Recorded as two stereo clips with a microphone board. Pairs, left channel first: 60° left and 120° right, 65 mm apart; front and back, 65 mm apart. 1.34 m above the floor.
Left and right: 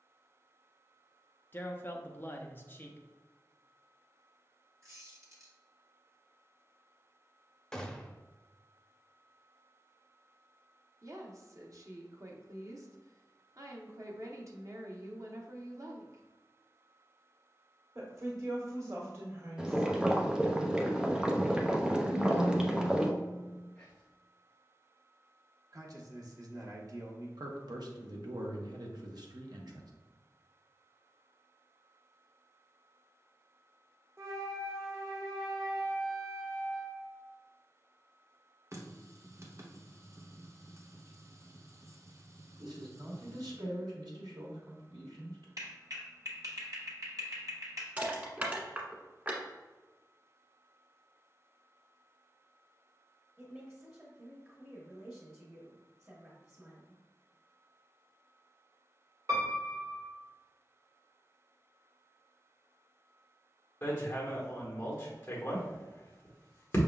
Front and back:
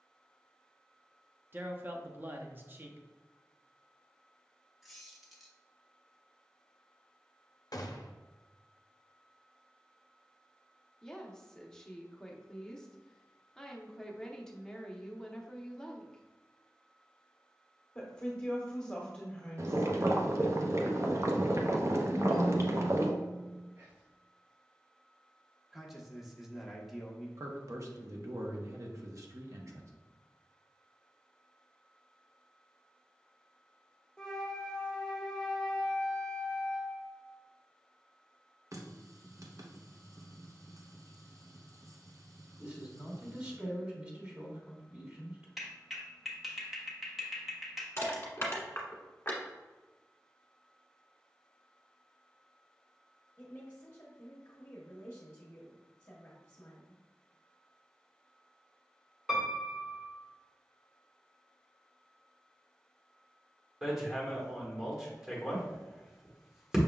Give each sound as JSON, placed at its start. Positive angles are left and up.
{"t": 1.5, "sound": "a man speaking", "azimuth_deg": 120, "distance_m": 0.7}
{"t": 4.8, "sound": "a squeak", "azimuth_deg": -90, "distance_m": 1.2}
{"t": 7.7, "sound": "a gunshot", "azimuth_deg": -20, "distance_m": 0.5}
{"t": 11.0, "sound": "a woman speaking", "azimuth_deg": -80, "distance_m": 0.8}
{"t": 17.9, "sound": "a woman speaking", "azimuth_deg": -75, "distance_m": 1.3}
{"t": 19.6, "sound": "boiling", "azimuth_deg": 165, "distance_m": 0.5}
{"t": 22.1, "sound": "a ringtone", "azimuth_deg": 95, "distance_m": 1.8}
{"t": 23.8, "sound": "whispering", "azimuth_deg": 135, "distance_m": 0.7}
{"t": 25.7, "sound": "a man speaking", "azimuth_deg": -90, "distance_m": 1.1}
{"t": 27.4, "sound": "a man speaking", "azimuth_deg": -140, "distance_m": 0.9}
{"t": 34.2, "sound": "a flute", "azimuth_deg": -75, "distance_m": 0.9}
{"t": 38.7, "sound": "a running tap", "azimuth_deg": -160, "distance_m": 0.7}
{"t": 42.6, "sound": "a man speaking", "azimuth_deg": -105, "distance_m": 1.4}
{"t": 45.6, "sound": "a clap", "azimuth_deg": -90, "distance_m": 1.1}
{"t": 48.0, "sound": "crushing", "azimuth_deg": -55, "distance_m": 1.2}
{"t": 53.4, "sound": "a woman speaking", "azimuth_deg": -65, "distance_m": 1.1}
{"t": 59.3, "sound": "a piano", "azimuth_deg": -95, "distance_m": 1.5}
{"t": 63.8, "sound": "hammering", "azimuth_deg": 105, "distance_m": 1.2}